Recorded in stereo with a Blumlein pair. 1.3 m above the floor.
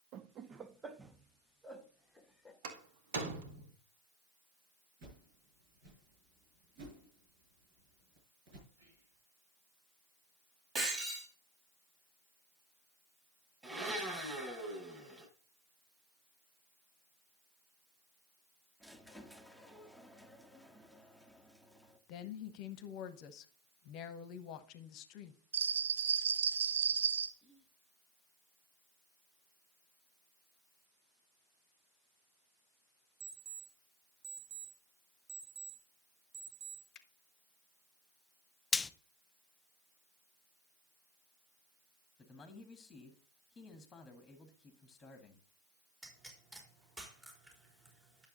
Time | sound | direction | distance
0.1 | laughter | 35° right | 0.7 m
2.6 | a door slam | 50° right | 1.9 m
5.0 | a whoosh | 45° right | 6 m
8.7 | whispering | 70° right | 5.5 m
10.8 | breaking glass | 30° right | 6 m
13.6 | a blender | 15° right | 9 m
18.8 | a squeak | 5° right | 1.5 m
22.1 | a woman speaking | 40° left | 1.1 m
25.5 | a bell | 60° right | 1.0 m
27.4 | whispering | 45° right | 8 m
33.2 | an alarm clock | 40° right | 2.5 m
36.9 | a finger snap | 30° left | 1.1 m
38.7 | frying | 15° left | 0.6 m
42.2 | a man speaking | 15° left | 1.8 m
46.0 | a pop | 15° right | 4.5 m